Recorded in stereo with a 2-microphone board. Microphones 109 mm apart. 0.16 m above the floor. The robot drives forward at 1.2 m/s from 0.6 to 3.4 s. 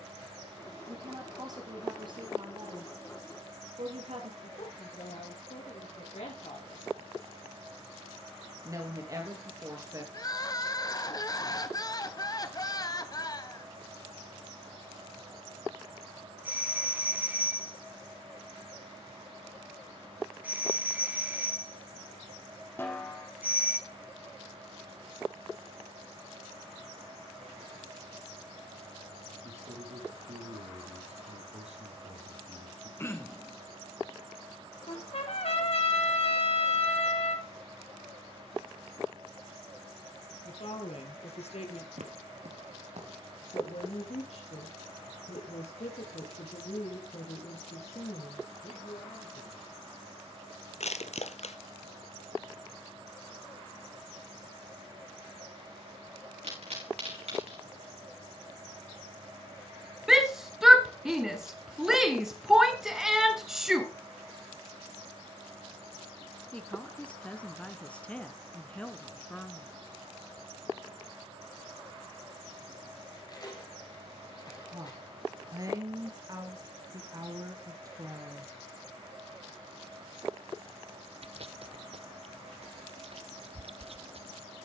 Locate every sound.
0.9 s a woman speaking: 35° right (ahead or behind), 5.5 m; by 4.3 s 60° right (ahead or behind), 3.5 m
4.4 s a woman speaking: 75° left (ahead or behind), 6.5 m
8.7 s a woman speaking: 30° right (ahead or behind), 4 m
10.1 s crying: 35° left (ahead or behind), 0.8 m
16.4 s a doorbell: 15° right (ahead or behind), 2.5 m
22.8 s a snare drum: 20° left (ahead or behind), 3 m
29.4 s a man speaking: 75° right (ahead or behind), 5.5 m
33.0 s throat clearing: 25° left (ahead or behind), 1.8 m
34.9 s a trumpet: 60° left (ahead or behind), 3 m
40.5 s a woman speaking: 70° left (ahead or behind), 4 m
42.0 s footsteps: 85° right, 2 m
43.5 s a woman speaking: 70° left (ahead or behind), 5 m
48.6 s a man speaking: 60° left (ahead or behind), 4.5 m
50.8 s crushing: 80° left, 0.8 m
56.4 s a pop: 70° right (ahead or behind), 8 m
60.1 s a shout: 5° right (ahead or behind), 1.9 m
66.5 s a woman speaking: 10° left (ahead or behind), 1.4 m
73.1 s cutlery clinking: 40° left (ahead or behind), 3 m
74.5 s a woman speaking: 30° right (ahead or behind), 2.5 m
81.2 s chewing: 60° right (ahead or behind), 0.5 m